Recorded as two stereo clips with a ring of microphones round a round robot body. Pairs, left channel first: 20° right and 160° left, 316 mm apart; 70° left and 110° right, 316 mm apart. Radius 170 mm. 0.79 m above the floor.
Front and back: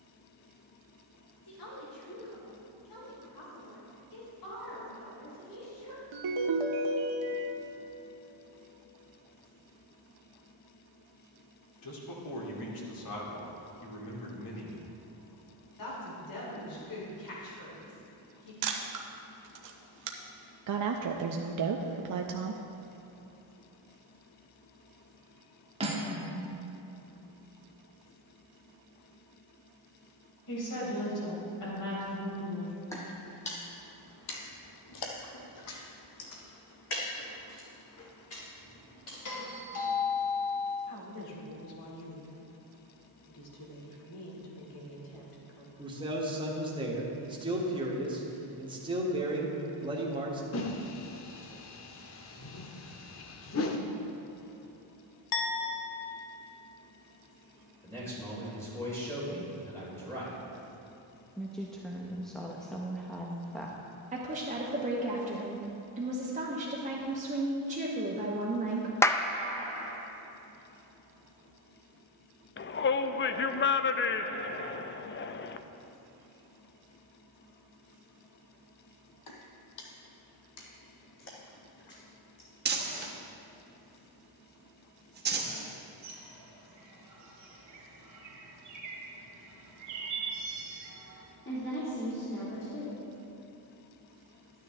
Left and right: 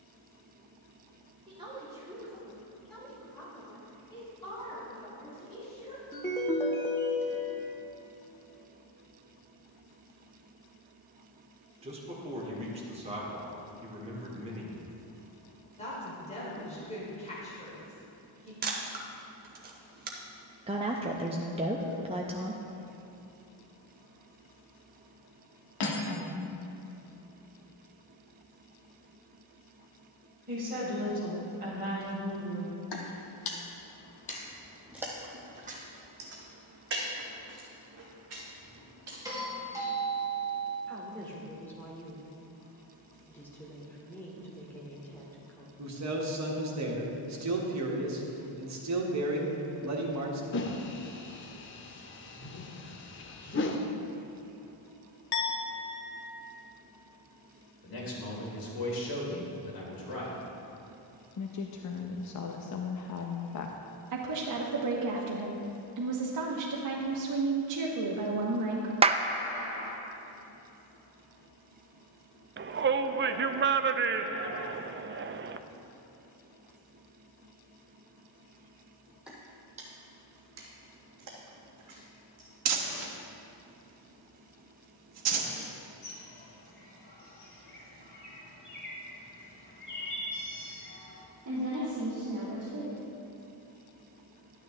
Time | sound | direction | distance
1.5 | a woman speaking | 40° right | 3 m
6.1 | a ringtone | 150° left | 1.1 m
11.8 | a man speaking | 40° right | 2 m
15.8 | a woman speaking | straight ahead | 3 m
18.6 | a camera shutter | 170° right | 0.7 m
20.7 | a woman speaking | straight behind | 0.6 m
25.8 | cutlery clinking | 85° left | 1.2 m
30.5 | a woman speaking | 50° right | 3.5 m
32.9 | footsteps | 60° left | 1.5 m
39.2 | a doorbell | 35° right | 2 m
40.9 | a woman speaking | 15° right | 2 m
45.8 | a man speaking | 130° right | 1.5 m
50.5 | a whoosh | 20° left | 0.5 m
55.3 | a clink | 10° left | 0.7 m
57.8 | a man speaking | 60° left | 3.5 m
61.4 | a woman speaking | 65° left | 0.7 m
64.1 | a woman speaking | 135° right | 0.9 m
69.0 | a clap | 85° right | 0.5 m
72.6 | a shout | 65° right | 0.5 m
79.3 | footsteps | 25° right | 1.3 m
82.7 | crumpling | 145° right | 1.2 m
86.0 | a bird | 125° left | 2.5 m
91.5 | a woman speaking | 75° right | 2.5 m